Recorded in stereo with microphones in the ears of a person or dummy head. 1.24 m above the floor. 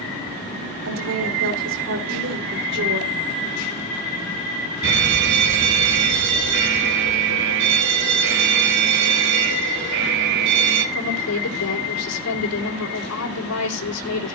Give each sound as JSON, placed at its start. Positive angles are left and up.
{"t": 0.8, "sound": "a woman speaking", "side_deg": -80, "distance_m": 4.5}
{"t": 4.8, "sound": "a fire alarm", "side_deg": -65, "distance_m": 2.5}
{"t": 10.9, "sound": "a woman speaking", "side_deg": 85, "distance_m": 5.0}